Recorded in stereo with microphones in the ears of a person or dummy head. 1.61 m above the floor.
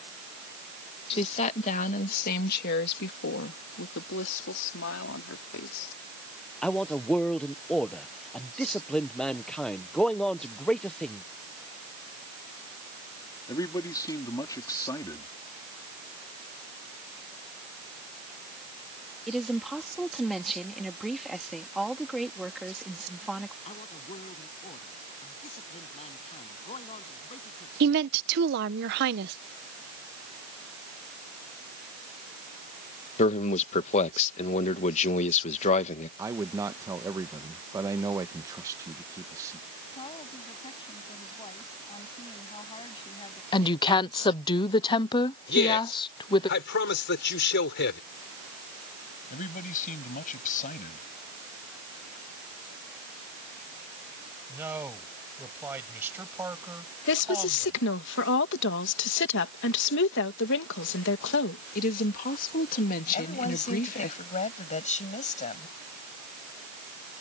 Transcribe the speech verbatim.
She sat down in the same chair as before, with a blissful smile on her face. I want a world in order, a disciplined mankind going on to greater things. Everybody seemed much excited. It is impossible to mention in a brief essay all the great workers in symphonic... I want a world in order, a disciplined mankind going on to greater things. He meant to alarm your highness. Durham was perplexed and wondered what Julius was driving at. I would not tell everybody, but I know I can trust you to keep a secret. And you can't subdue the temper? He yes. asked with a... I promise that you shall have it. Everybody seemed much excited. No, replied Mister Parker. This was a signal for all the dolls to sit up and to smooth out the wrinkles in their clothes. It is impossible to mention Everyone in a brief effort. Everyone seemed to take for granted that she missed him.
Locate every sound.
1.1 s a woman speaking: 35° left (ahead or behind); by 5.9 s 80° left
6.6 s a man speaking: 5° left (ahead or behind)
13.5 s a man speaking: 20° left (ahead or behind)
19.3 s a woman speaking: 5° left (ahead or behind)
23.6 s a man speaking: 35° left (ahead or behind)
27.8 s a woman speaking: 55° right (ahead or behind)
33.2 s a man speaking: 40° left (ahead or behind)
36.2 s a man speaking: 20° right (ahead or behind)
39.9 s a woman speaking: 25° left (ahead or behind)
43.5 s a woman speaking: 25° left (ahead or behind)
45.5 s a man speaking: 60° left (ahead or behind)
49.3 s a man speaking: 50° left (ahead or behind)
54.5 s a man speaking: 10° right (ahead or behind)
57.1 s a woman speaking: 70° left (ahead or behind)
61.8 s a woman speaking: 50° left (ahead or behind)
63.1 s a woman speaking: 35° left (ahead or behind)